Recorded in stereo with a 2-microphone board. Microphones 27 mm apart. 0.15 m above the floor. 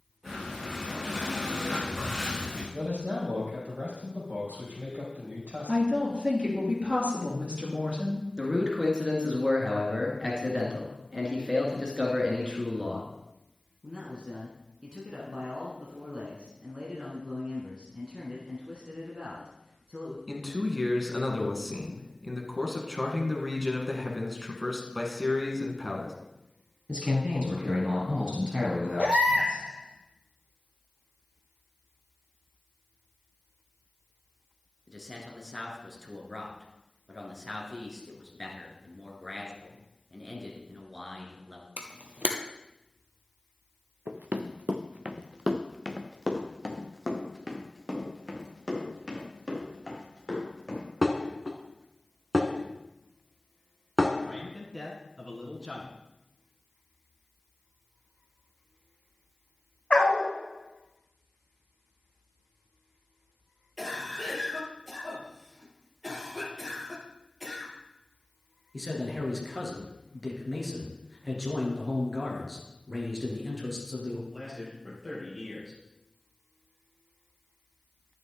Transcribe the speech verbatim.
Let us now look at the rest of the books which make up the New Testament. I don't think it will be possible, Mister Morton. The rude coincidences were, however, accidental, and he failed to discover any true law. When that was done, he took it up by all the four legs, and laid it on the glowing embers, and turned it and twisted it about, till it... In two years another was seen, in the course of charting the region of the heavens traversed by Ceres and Pallas. His campaigns were carried on almost entirely without expense. The descent on the south was too abrupt, but on the southeast it was better and more gradual, and ended in a wide level. Triumphant death of a little child. He said that Harry's cousin, Dick Mason, had joined the Home Guards, raised in the interests of the... lasted for thirty years.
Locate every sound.
0.2 s breathing: 15° right (ahead or behind), 4.5 m
2.7 s a man speaking: 75° right (ahead or behind), 4.5 m
5.7 s a woman speaking: 50° right (ahead or behind), 2.5 m
8.4 s a man speaking: 30° right (ahead or behind), 2.0 m
13.8 s a man speaking: 40° right (ahead or behind), 1.5 m
20.3 s a man speaking: 5° right (ahead or behind), 1.5 m
26.9 s a man speaking: 40° right (ahead or behind), 3 m
29.0 s a baby crying: 50° right (ahead or behind), 1.7 m
34.9 s a man speaking: 10° left (ahead or behind), 1.9 m
41.8 s a camera shutter: 60° right (ahead or behind), 1.0 m
44.1 s running footsteps: 80° right, 0.9 m; by 50.9 s 20° left (ahead or behind), 4.5 m
51.0 s dishes clattering: 5° right (ahead or behind), 1.1 m
54.3 s a man speaking: 20° left (ahead or behind), 1.3 m
59.9 s a dog barking: 50° left (ahead or behind), 2.5 m
63.8 s a cough: 5° left (ahead or behind), 4 m
68.7 s a man speaking: 5° right (ahead or behind), 3 m
74.3 s a man speaking: 5° right (ahead or behind), 4 m